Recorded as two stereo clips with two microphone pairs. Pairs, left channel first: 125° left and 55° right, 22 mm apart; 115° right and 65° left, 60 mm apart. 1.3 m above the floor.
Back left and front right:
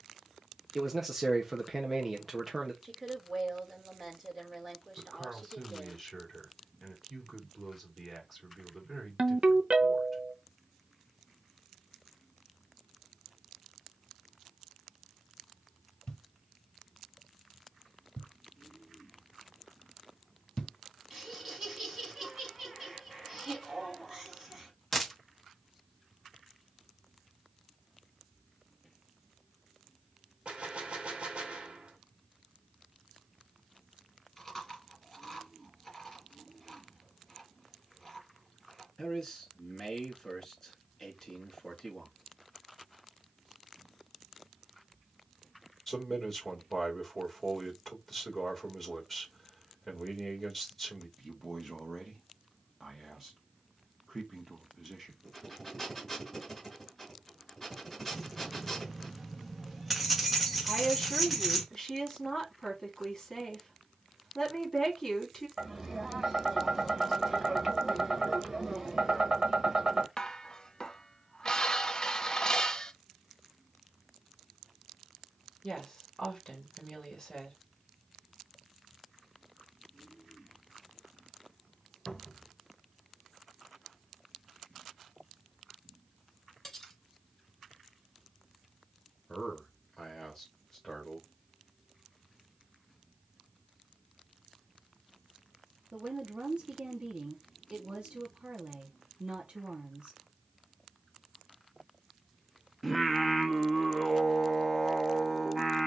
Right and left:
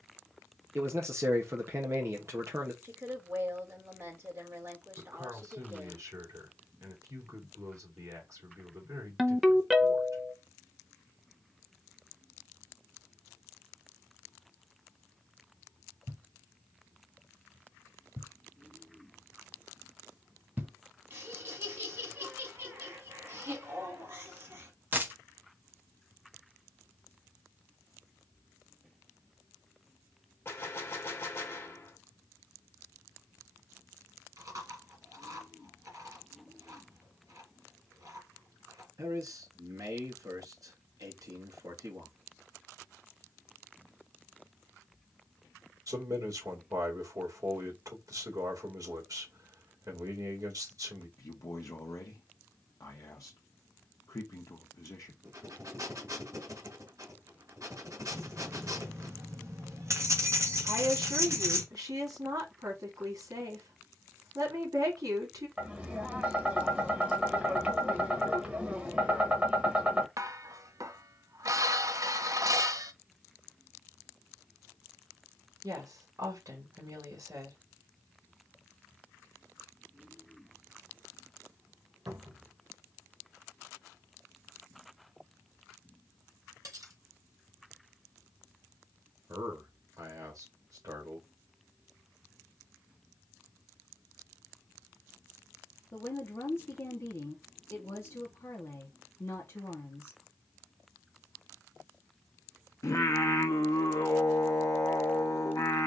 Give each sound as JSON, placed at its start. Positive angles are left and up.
{"t": 0.8, "sound": "a man speaking", "azimuth_deg": 25, "distance_m": 0.9}
{"t": 2.8, "sound": "a woman speaking", "azimuth_deg": 15, "distance_m": 2.5}
{"t": 5.0, "sound": "a man speaking", "azimuth_deg": 30, "distance_m": 3.0}
{"t": 9.2, "sound": "a ringtone", "azimuth_deg": -20, "distance_m": 0.7}
{"t": 16.1, "sound": "a thud", "azimuth_deg": 110, "distance_m": 1.0}
{"t": 21.1, "sound": "laughter", "azimuth_deg": 15, "distance_m": 3.0}
{"t": 24.9, "sound": "a dropped coin", "azimuth_deg": 45, "distance_m": 1.1}
{"t": 30.4, "sound": "a gunshot", "azimuth_deg": -75, "distance_m": 1.3}
{"t": 34.4, "sound": "chewing", "azimuth_deg": 50, "distance_m": 3.0}
{"t": 39.0, "sound": "a man speaking", "azimuth_deg": 55, "distance_m": 2.5}
{"t": 45.9, "sound": "a man speaking", "azimuth_deg": 40, "distance_m": 2.5}
{"t": 51.2, "sound": "a man speaking", "azimuth_deg": -135, "distance_m": 1.0}
{"t": 55.2, "sound": "breathing", "azimuth_deg": 40, "distance_m": 2.5}
{"t": 58.1, "sound": "keys jangling", "azimuth_deg": 30, "distance_m": 1.3}
{"t": 60.6, "sound": "a woman speaking", "azimuth_deg": 55, "distance_m": 2.5}
{"t": 65.6, "sound": "tapping", "azimuth_deg": 5, "distance_m": 1.2}
{"t": 70.2, "sound": "dishes clattering", "azimuth_deg": 70, "distance_m": 0.5}
{"t": 75.6, "sound": "a woman speaking", "azimuth_deg": 45, "distance_m": 2.0}
{"t": 82.1, "sound": "a cupboard door", "azimuth_deg": 65, "distance_m": 1.3}
{"t": 86.6, "sound": "cutlery clinking", "azimuth_deg": 50, "distance_m": 3.0}
{"t": 89.3, "sound": "a man speaking", "azimuth_deg": 55, "distance_m": 1.7}
{"t": 95.9, "sound": "a woman speaking", "azimuth_deg": -75, "distance_m": 1.0}
{"t": 102.8, "sound": "singing", "azimuth_deg": -150, "distance_m": 0.9}